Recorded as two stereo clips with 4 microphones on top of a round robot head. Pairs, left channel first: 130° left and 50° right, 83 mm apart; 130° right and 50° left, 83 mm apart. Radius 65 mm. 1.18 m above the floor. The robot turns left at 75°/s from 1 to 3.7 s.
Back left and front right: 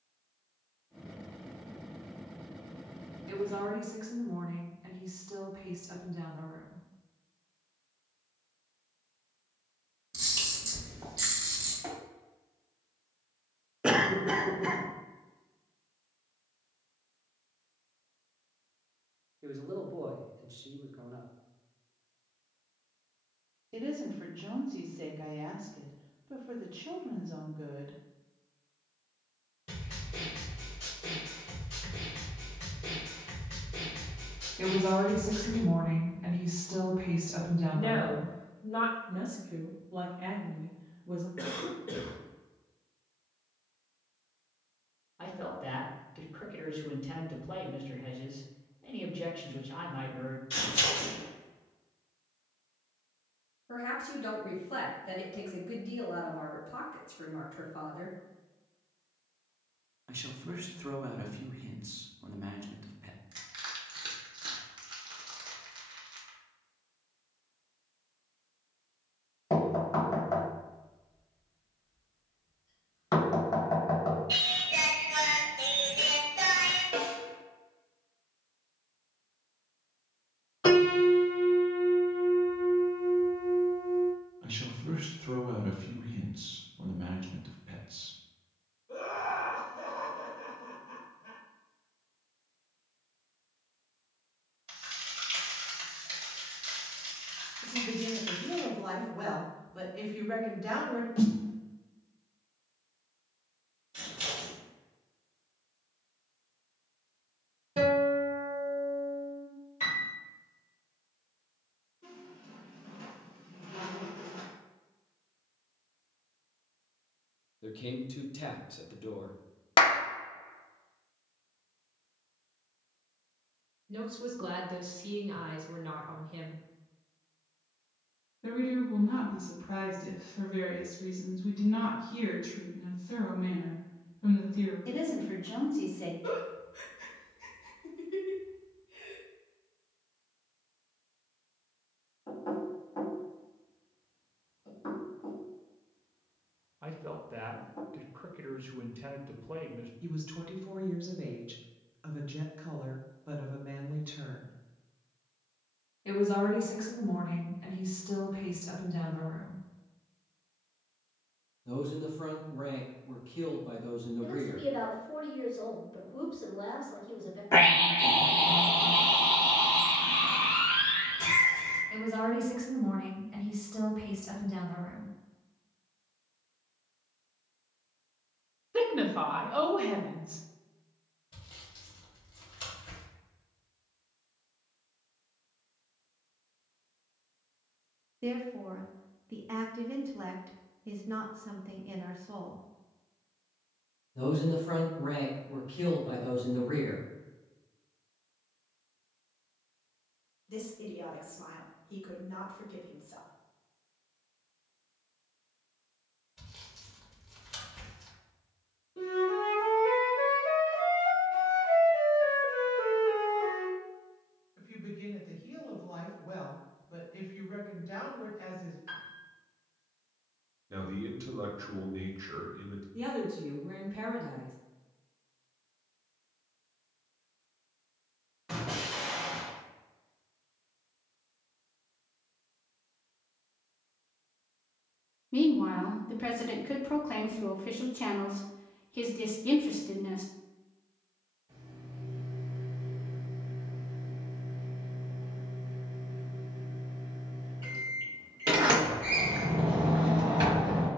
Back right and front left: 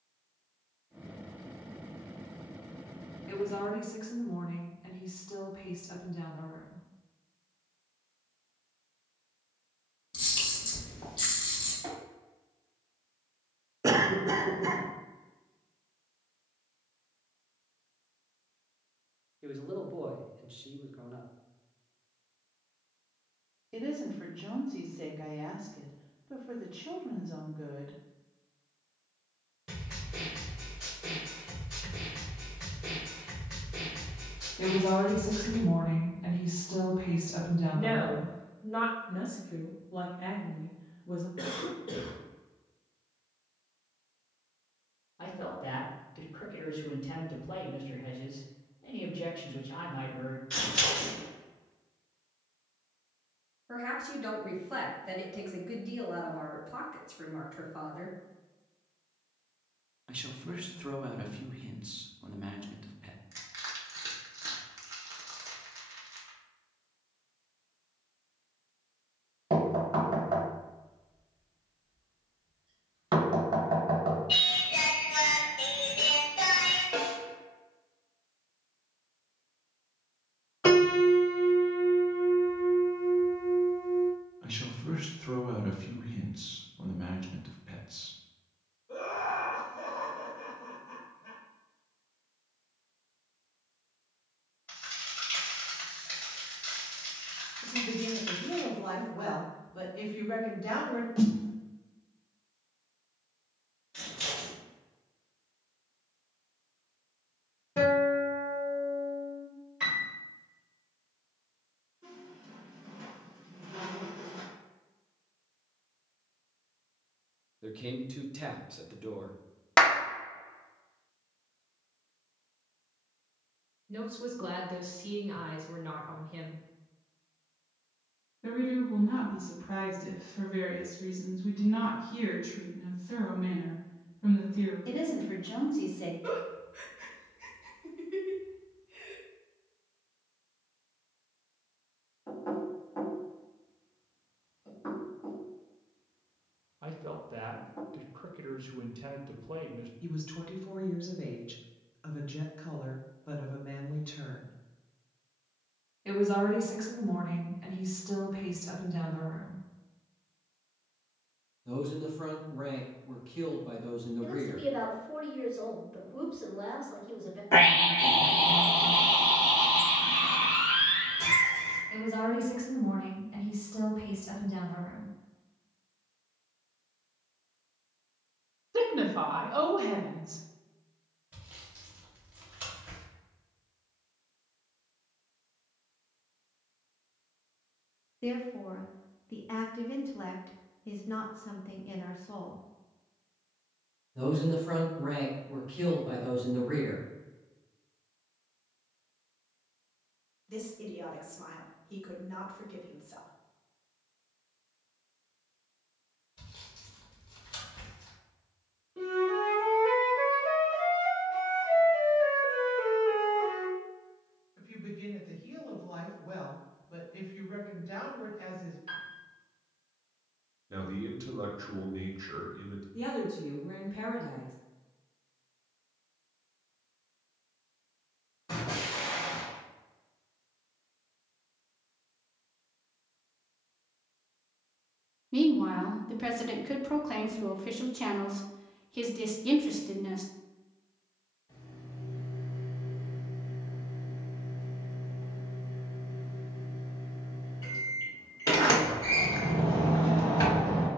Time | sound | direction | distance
3.3 | a woman speaking | 60° right | 0.9 m
10.1 | a camera shutter | 100° right | 0.9 m
11.8 | tapping | 10° left | 0.7 m
13.8 | a cough | 25° left | 0.5 m
19.4 | a man speaking | 25° right | 0.7 m
23.7 | a woman speaking | 30° right | 0.8 m
29.7 | a snare drum | 130° left | 1.2 m
34.6 | a woman speaking | 105° right | 0.9 m
37.7 | a woman speaking | 140° left | 1.4 m
39.1 | a woman speaking | 95° right | 0.8 m
41.4 | a cough | 160° right | 1.0 m
45.2 | a man speaking | 155° right | 1.1 m
50.5 | scissors | 150° left | 1.4 m
53.7 | a woman speaking | 130° left | 1.7 m
60.1 | a man speaking | 15° right | 0.6 m
63.3 | crushing | 10° right | 0.6 m
69.5 | knocking | 80° left | 0.6 m
74.3 | singing | 95° right | 0.5 m
76.9 | a snare drum | 40° right | 0.8 m
80.6 | a piano | 170° left | 1.5 m
84.4 | a man speaking | 35° right | 0.8 m
88.9 | laughter | 175° left | 1.4 m
94.7 | a crack | 65° right | 1.2 m
97.6 | a woman speaking | 135° right | 0.9 m
101.2 | a snare drum | 140° left | 1.0 m
103.9 | scissors | 55° right | 1.1 m
107.8 | a guitar | 65° right | 0.9 m
109.8 | a piano | 125° left | 1.1 m
112.0 | a squeak | 105° left | 1.4 m
117.6 | a man speaking | 125° left | 0.5 m
119.8 | a clap | 150° left | 0.6 m
123.9 | a woman speaking | 20° right | 0.8 m
128.4 | a woman speaking | 170° left | 1.9 m
134.8 | a woman speaking | 175° right | 1.0 m
136.2 | a giggle | 125° left | 1.8 m
142.3 | knocking | 175° left | 0.9 m
146.8 | a man speaking | 20° left | 0.5 m
150.0 | a woman speaking | 85° right | 0.6 m
156.1 | a woman speaking | 135° left | 1.5 m
161.7 | a man speaking | 145° left | 2.0 m
164.2 | a woman speaking | 130° left | 1.9 m
167.5 | a scream | straight behind | 1.2 m
171.9 | a woman speaking | 145° right | 1.1 m
178.7 | a woman speaking | 25° left | 0.7 m
181.3 | sawing | 115° left | 0.9 m
188.2 | a woman speaking | 85° right | 0.5 m
194.2 | a man speaking | 135° left | 1.6 m
200.5 | a woman speaking | 145° left | 1.4 m
206.4 | sawing | 135° right | 1.1 m
209.0 | a flute | 125° left | 1.8 m
214.6 | a woman speaking | straight behind | 1.5 m
218.9 | a piano | 15° left | 0.6 m
220.7 | a man speaking | straight ahead | 0.7 m
222.9 | a woman speaking | 105° right | 0.8 m
228.5 | an explosion | 130° right | 0.5 m
235.3 | a woman speaking | 145° left | 0.6 m
241.5 | a microwave | 90° right | 1.1 m
248.5 | a sliding door | 80° right | 1.1 m